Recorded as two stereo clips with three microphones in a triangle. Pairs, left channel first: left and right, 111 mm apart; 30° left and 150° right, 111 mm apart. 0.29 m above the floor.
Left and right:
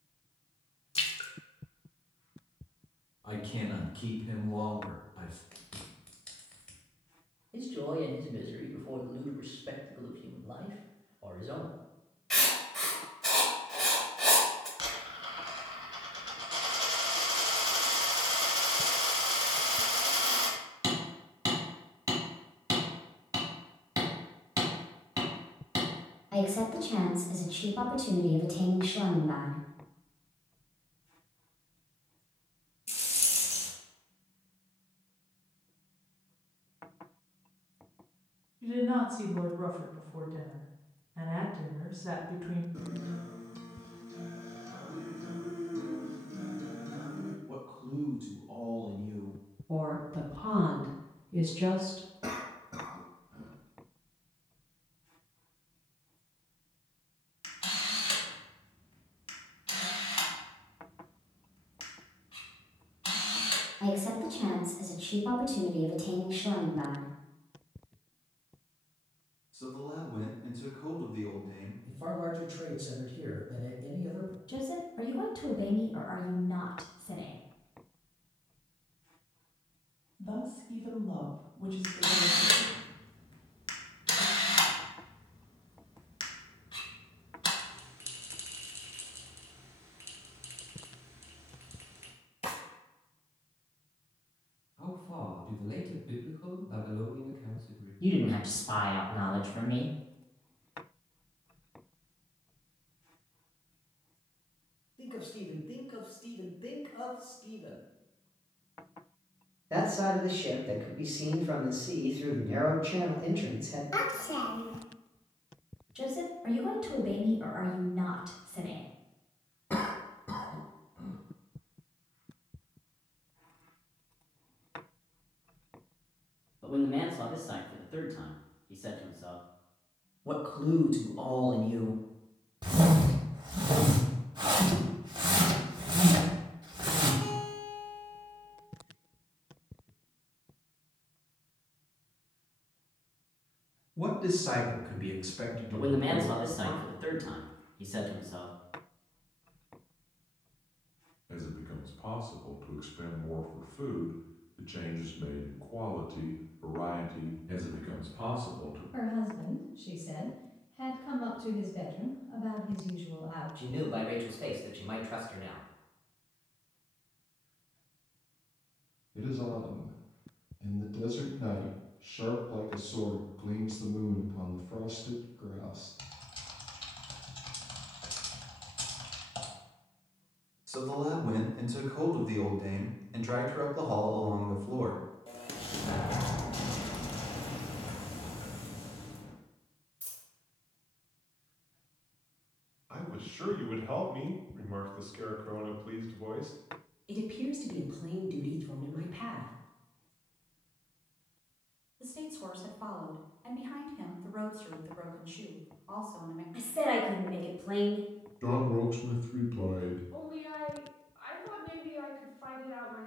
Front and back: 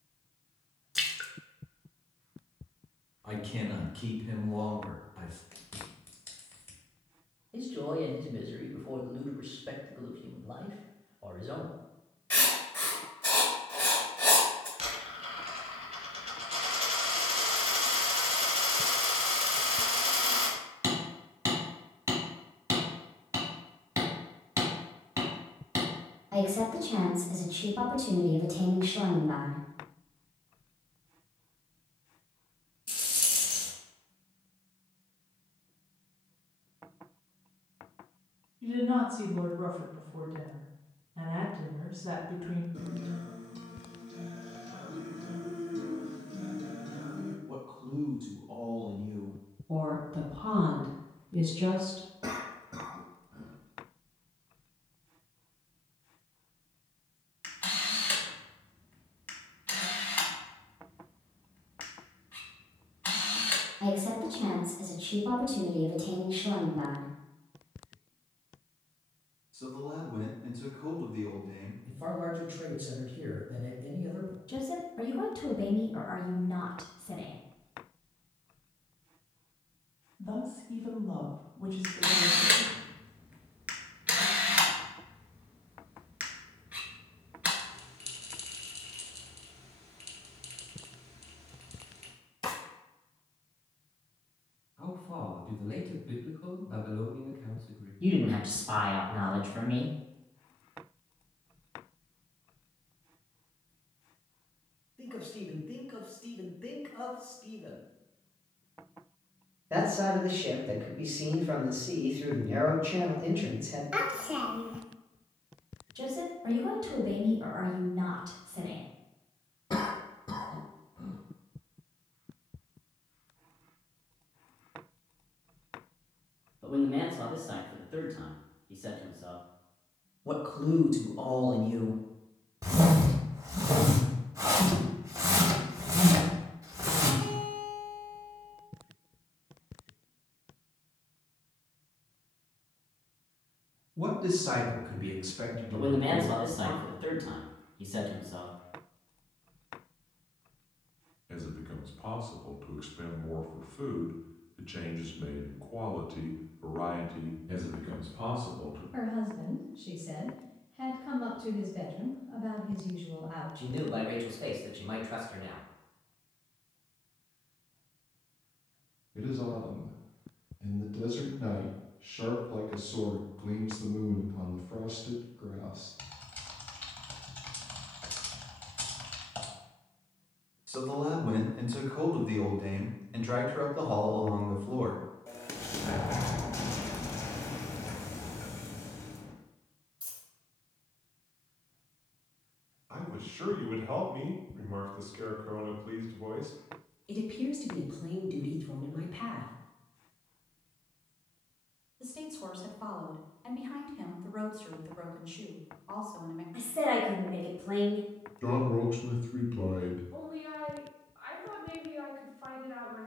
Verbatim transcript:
I cannot keep him longer. I've... His joy and his misery before the ludicrous spectacle of human life are his own. I accept the chance as a cheap opportunity of attaining Schlangenbad. You did not see Lord Rufford before dinner, and at dinner sat between... What clue to all in you? Or the pond is just... I accept the chance as a cheap opportunity of attaining Schlangenbad. So the lad went and took hold of the old dame. A far larger trade centered here than at any other... Joseph, are you going to obey me or are you not sinning? Thus even love, which is the way. How far do the later biblical Babylonian accounts agree? You didn't have to spy out knowledge from me. Think of Stephen, think of Stephen, think of Stephen. That side of the ship that could be seen from the sea through the narrow channel entrance had... Awesome! Joseph, are you going to obey me or are you not sinning? But when the man saw this sight for the third time, he said to himself, What clue to all in you? What disciple could be expected to... But when the man saw this sight for the third time, he said to himself, As it becomes possible to expend more for food, the change is made in quality, variety, as it becomes possible to... Her husband, she said, had come up to his bedroom about his usual hour. She knew by Rachel's face that she might trust her now. It is autumn. In the desert night, sharp like a sword, gleams the moon upon the frosted grass. So the lad went and took hold of the old dame and dragged her up the hall along the floor. I was sure you would help me, remarked the Scarecrow in a pleased voice. It appears to be a plain duty thrown in my path. The State's horse had followed, and behind him the roadster with the broken shoe, also in a mech- I said I couldn't make it plain. John Rokesmith replied, Only I... I thought maybe I could find it out myself.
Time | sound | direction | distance
0.9 | a splash | 120° left | 0.5 m
3.2 | a man speaking | 120° left | 1.7 m
5.5 | chewing | 25° left | 1.1 m
7.5 | a man speaking | 95° right | 1.2 m
12.3 | writing | 5° left | 1.4 m
14.8 | a dropped coin | 140° right | 1.3 m
20.8 | hammering | 115° right | 1.3 m
26.3 | a woman speaking | 170° left | 1.8 m
32.9 | a rattle | 75° left | 1.4 m
38.6 | a woman speaking | 155° right | 2 m
42.7 | a guitar | 155° right | 0.9 m
47.5 | a man speaking | 160° right | 1.4 m
49.7 | a woman speaking | 155° right | 1.6 m
52.2 | a cough | 125° right | 1.4 m
57.4 | a camera shutter | 100° left | 1.4 m
63.8 | a woman speaking | straight behind | 2 m
69.5 | a man speaking | 150° left | 2 m
71.8 | a man speaking | 90° right | 1.2 m
74.5 | a woman speaking | 60° left | 1.4 m
80.2 | a woman speaking | 85° left | 1.7 m
81.8 | a camera shutter | 135° left | 0.9 m
87.6 | a bell | 155° right | 0.9 m
92.4 | a drawer | 75° left | 1.3 m
94.8 | a man speaking | 100° left | 1.7 m
98.0 | a man speaking | 135° left | 1.6 m
105.0 | a man speaking | 110° left | 1.7 m
109.7 | a man speaking | 115° right | 1.1 m
113.9 | a child speaking | 135° left | 0.7 m
116.0 | a woman speaking | 170° right | 1.7 m
119.7 | a cough | 25° left | 1.1 m
126.6 | a man speaking | 145° left | 1.8 m
130.2 | a man speaking | 35° left | 1.0 m
132.6 | a whoosh | 105° right | 0.7 m
137.2 | a guitar | 155° left | 0.8 m
144.0 | a man speaking | 175° left | 1.7 m
145.7 | a man speaking | 150° right | 1.9 m
151.3 | a man speaking | 115° left | 1.1 m
157.5 | a man speaking | 160° right | 1.9 m
158.9 | a woman speaking | 130° left | 1.3 m
163.6 | a man speaking | 150° right | 1.6 m
169.2 | a man speaking | 90° left | 1.1 m
176.0 | typing on a keyboard | 100° left | 0.7 m
180.7 | a man speaking | 95° right | 0.9 m
185.3 | an explosion | 85° left | 0.6 m
190.0 | a dropped coin | 160° left | 2 m
192.9 | a man speaking | 155° right | 1.0 m
197.1 | a woman speaking | 35° right | 1.0 m
202.0 | a woman speaking | 80° right | 1.0 m
206.5 | a woman speaking | 165° right | 1.1 m
208.4 | a man speaking | 70° left | 1.2 m
210.1 | a woman speaking | 170° left | 1.7 m